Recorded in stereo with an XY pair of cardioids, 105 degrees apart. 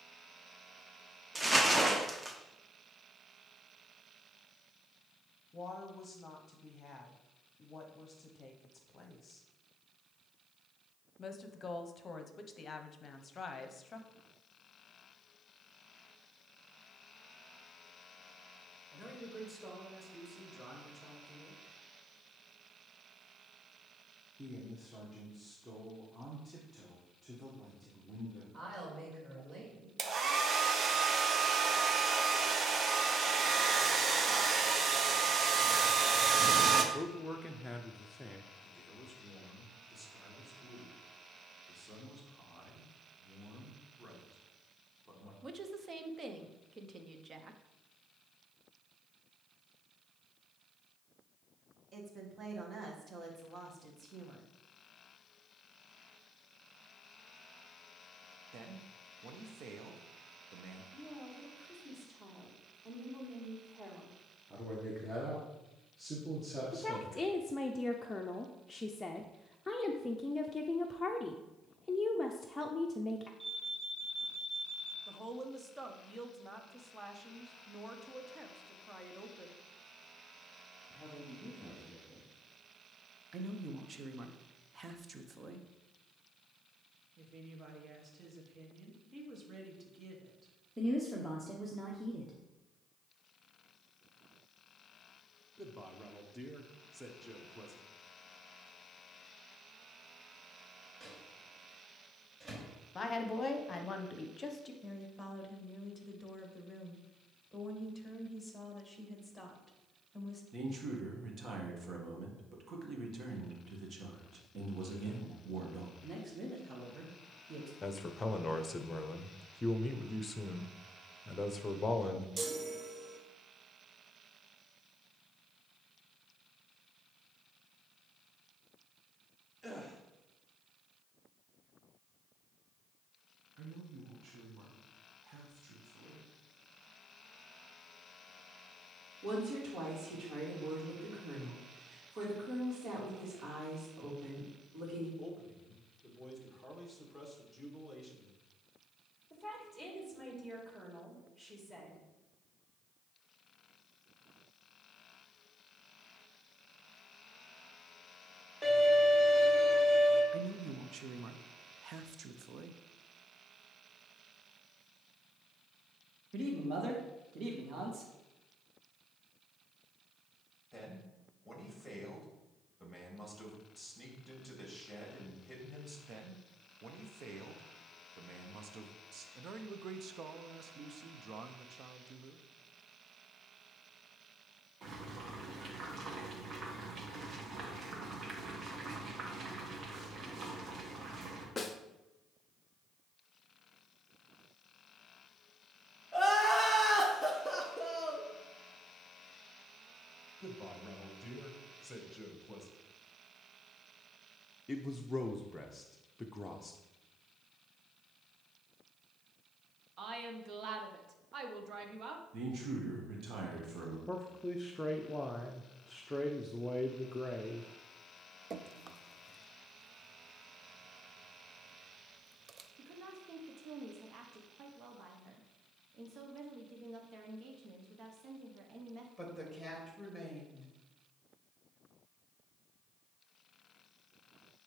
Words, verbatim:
Water was not to be had. What was to take its place? Most of the goals towards which the average man strives struck me. And are you a great Stalinist, Lucy, drawing the child to me? He and the sergeant stole on tiptoe to the lighted window. I'll make her a lady. Both were work in hand with the same. The air was warm, the sky was blue, the sun was high, warm, bright. But when Which is the same thing, continued Jack. It's been played on us till it's lost its humor. Then, when he failed, the man... No, at Christmas time, and we will name you Carol. How do I make that up? Simple and satisfying. The fact is, my dear Colonel, she said, I am thinking of giving a party, and you must help me to make... The hole in the stump yields not to slashings, nor to attempts to pry it open. How do you do that? I know you won't, she remarked, half truthfully. If anybody asked his opinion, he was ready to give it. The news from Boston was not heeded. Goodbye, Ronald dear, said Joe pleasantly. If I had a boy, I'd want him to be just you. Harriet followed him nearly to the door of the room, but when he turned, he saw that she had stopped and was... The intruder retired for a moment, but quickly returned to the charge, and was again warned off. Next minute, however, he... As for Pellinor, said Merlin, he will meet with you soon, and as for Balin... Once or twice he tried a word with the colonel, for the colonel sat with his eyes open, looking... Opening, the boys could hardly suppress the jubilation. The fact is, my dear Colonel, she said. I know you won't, she remarked, half truthfully. Good evening, Mother. Good evening, Hans. Then, when he failed, the man must have sneaked into the shed and hidden his pen. When he failed, the man must have... And are you a great scholar, asked Lucy, drawing the child to her? Goodbye, Ronald dear, said Joe pleasantly. It was Rosebreast, the Grosp. I am glad of it. I will drive you out. The intruder retired for a perfectly straight line, straight as the way of the grave. He could not think the Tilneys had acted quite well by her, in so readily giving up their engagement without sending her any message. But the cat remained.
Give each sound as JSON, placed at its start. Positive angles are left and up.
{"t": 1.4, "sound": "crumpling", "azimuth_deg": -15, "distance_m": 1.0}
{"t": 5.5, "sound": "a woman speaking", "azimuth_deg": 40, "distance_m": 0.9}
{"t": 11.2, "sound": "a woman speaking", "azimuth_deg": 40, "distance_m": 0.8}
{"t": 18.9, "sound": "a man speaking", "azimuth_deg": -5, "distance_m": 2.5}
{"t": 24.4, "sound": "a man speaking", "azimuth_deg": -10, "distance_m": 1.4}
{"t": 28.5, "sound": "a woman speaking", "azimuth_deg": -45, "distance_m": 3.0}
{"t": 30.0, "sound": "a hair dryer", "azimuth_deg": -50, "distance_m": 0.8}
{"t": 36.9, "sound": "a man speaking", "azimuth_deg": 15, "distance_m": 0.6}
{"t": 38.6, "sound": "a man speaking", "azimuth_deg": -15, "distance_m": 2.0}
{"t": 45.4, "sound": "a woman speaking", "azimuth_deg": -40, "distance_m": 0.9}
{"t": 51.9, "sound": "a woman speaking", "azimuth_deg": -45, "distance_m": 1.7}
{"t": 58.5, "sound": "a man speaking", "azimuth_deg": -70, "distance_m": 0.9}
{"t": 60.9, "sound": "a woman speaking", "azimuth_deg": -15, "distance_m": 1.8}
{"t": 64.5, "sound": "a man speaking", "azimuth_deg": -20, "distance_m": 1.4}
{"t": 66.7, "sound": "a woman speaking", "azimuth_deg": 20, "distance_m": 0.6}
{"t": 73.4, "sound": "an alarm", "azimuth_deg": 0, "distance_m": 1.0}
{"t": 75.1, "sound": "a woman speaking", "azimuth_deg": -20, "distance_m": 1.0}
{"t": 80.9, "sound": "a man speaking", "azimuth_deg": 5, "distance_m": 3.0}
{"t": 83.3, "sound": "a man speaking", "azimuth_deg": -40, "distance_m": 0.9}
{"t": 87.2, "sound": "a woman speaking", "azimuth_deg": -45, "distance_m": 2.0}
{"t": 90.8, "sound": "a woman speaking", "azimuth_deg": -5, "distance_m": 1.0}
{"t": 95.6, "sound": "a man speaking", "azimuth_deg": -10, "distance_m": 1.2}
{"t": 101.0, "sound": "a microwave", "azimuth_deg": -35, "distance_m": 3.5}
{"t": 103.0, "sound": "a woman speaking", "azimuth_deg": 35, "distance_m": 1.0}
{"t": 104.8, "sound": "a woman speaking", "azimuth_deg": 5, "distance_m": 1.9}
{"t": 110.5, "sound": "a man speaking", "azimuth_deg": -50, "distance_m": 1.7}
{"t": 116.0, "sound": "a woman speaking", "azimuth_deg": -40, "distance_m": 1.5}
{"t": 117.8, "sound": "a man speaking", "azimuth_deg": 25, "distance_m": 0.8}
{"t": 122.4, "sound": "a chime", "azimuth_deg": -45, "distance_m": 0.9}
{"t": 129.6, "sound": "a gasp", "azimuth_deg": -10, "distance_m": 1.2}
{"t": 133.6, "sound": "a man speaking", "azimuth_deg": -70, "distance_m": 1.4}
{"t": 139.2, "sound": "a woman speaking", "azimuth_deg": -50, "distance_m": 2.5}
{"t": 145.2, "sound": "a man speaking", "azimuth_deg": -10, "distance_m": 1.8}
{"t": 149.3, "sound": "a woman speaking", "azimuth_deg": -10, "distance_m": 3.5}
{"t": 158.6, "sound": "a violin", "azimuth_deg": -5, "distance_m": 2.0}
{"t": 160.3, "sound": "a man speaking", "azimuth_deg": -60, "distance_m": 0.6}
{"t": 166.3, "sound": "a man speaking", "azimuth_deg": -65, "distance_m": 2.0}
{"t": 170.7, "sound": "a man speaking", "azimuth_deg": 5, "distance_m": 2.5}
{"t": 176.1, "sound": "a man speaking", "azimuth_deg": -65, "distance_m": 1.0}
{"t": 179.3, "sound": "a man speaking", "azimuth_deg": -55, "distance_m": 0.7}
{"t": 184.8, "sound": "boiling", "azimuth_deg": -50, "distance_m": 1.7}
{"t": 191.6, "sound": "a snare drum", "azimuth_deg": 30, "distance_m": 0.7}
{"t": 196.1, "sound": "crying", "azimuth_deg": -5, "distance_m": 1.4}
{"t": 200.4, "sound": "a man speaking", "azimuth_deg": 15, "distance_m": 1.5}
{"t": 204.7, "sound": "a man speaking", "azimuth_deg": 15, "distance_m": 0.6}
{"t": 210.0, "sound": "a woman speaking", "azimuth_deg": -60, "distance_m": 1.1}
{"t": 212.3, "sound": "a man speaking", "azimuth_deg": -70, "distance_m": 1.4}
{"t": 214.1, "sound": "a man speaking", "azimuth_deg": 10, "distance_m": 0.6}
{"t": 218.5, "sound": "dripping", "azimuth_deg": -45, "distance_m": 0.5}
{"t": 222.8, "sound": "a woman speaking", "azimuth_deg": -60, "distance_m": 1.0}
{"t": 229.2, "sound": "a woman speaking", "azimuth_deg": 0, "distance_m": 3.0}